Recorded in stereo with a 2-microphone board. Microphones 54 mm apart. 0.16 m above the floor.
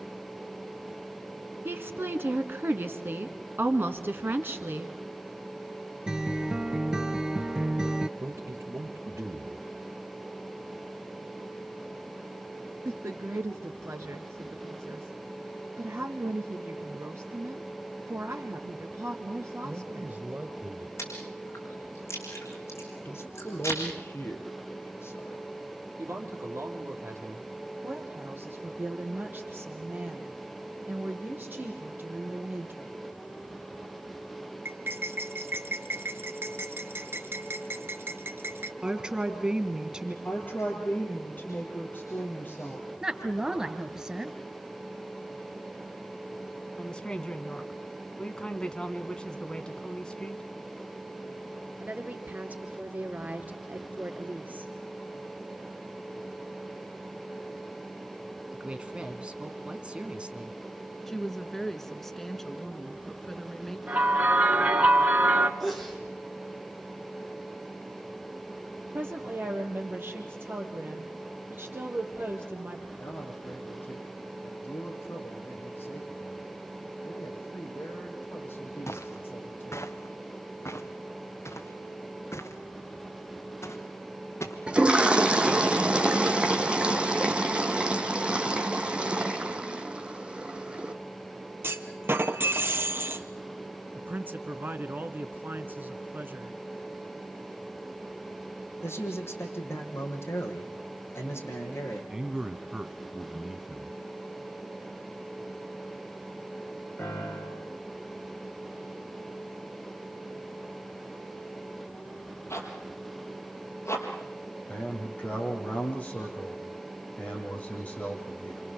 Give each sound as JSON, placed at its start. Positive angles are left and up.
{"t": 1.6, "sound": "a woman speaking", "side_deg": -45, "distance_m": 2.0}
{"t": 6.1, "sound": "a guitar", "side_deg": -15, "distance_m": 0.8}
{"t": 8.2, "sound": "a man speaking", "side_deg": -50, "distance_m": 4.0}
{"t": 12.8, "sound": "a woman speaking", "side_deg": -60, "distance_m": 2.0}
{"t": 19.6, "sound": "a man speaking", "side_deg": -35, "distance_m": 3.5}
{"t": 21.0, "sound": "chewing", "side_deg": 60, "distance_m": 6.5}
{"t": 23.1, "sound": "a man speaking", "side_deg": 50, "distance_m": 4.5}
{"t": 26.0, "sound": "a man speaking", "side_deg": -60, "distance_m": 4.0}
{"t": 27.8, "sound": "a woman speaking", "side_deg": -40, "distance_m": 5.5}
{"t": 34.6, "sound": "cutlery clinking", "side_deg": -45, "distance_m": 1.2}
{"t": 38.8, "sound": "a woman speaking", "side_deg": -15, "distance_m": 2.5}
{"t": 40.2, "sound": "a woman speaking", "side_deg": 35, "distance_m": 4.5}
{"t": 43.0, "sound": "a woman speaking", "side_deg": -10, "distance_m": 2.5}
{"t": 46.8, "sound": "a woman speaking", "side_deg": 15, "distance_m": 1.8}
{"t": 51.8, "sound": "a woman speaking", "side_deg": -30, "distance_m": 3.0}
{"t": 58.5, "sound": "a woman speaking", "side_deg": -20, "distance_m": 1.4}
{"t": 61.1, "sound": "a woman speaking", "side_deg": 5, "distance_m": 1.4}
{"t": 63.9, "sound": "a bell", "side_deg": -30, "distance_m": 1.8}
{"t": 65.6, "sound": "a sneeze", "side_deg": 0, "distance_m": 6.0}
{"t": 68.9, "sound": "a woman speaking", "side_deg": -45, "distance_m": 4.0}
{"t": 73.0, "sound": "a man speaking", "side_deg": 40, "distance_m": 7.5}
{"t": 78.9, "sound": "footsteps", "side_deg": 65, "distance_m": 1.5}
{"t": 84.7, "sound": "a toilet flushing", "side_deg": -20, "distance_m": 1.4}
{"t": 91.6, "sound": "a clunk", "side_deg": -45, "distance_m": 1.5}
{"t": 94.0, "sound": "a man speaking", "side_deg": -40, "distance_m": 1.4}
{"t": 98.8, "sound": "a man speaking", "side_deg": 50, "distance_m": 6.0}
{"t": 102.1, "sound": "a man speaking", "side_deg": -10, "distance_m": 1.2}
{"t": 107.0, "sound": "a piano", "side_deg": 45, "distance_m": 8.0}
{"t": 112.5, "sound": "a zipper", "side_deg": 55, "distance_m": 5.0}
{"t": 114.7, "sound": "a man speaking", "side_deg": 25, "distance_m": 8.0}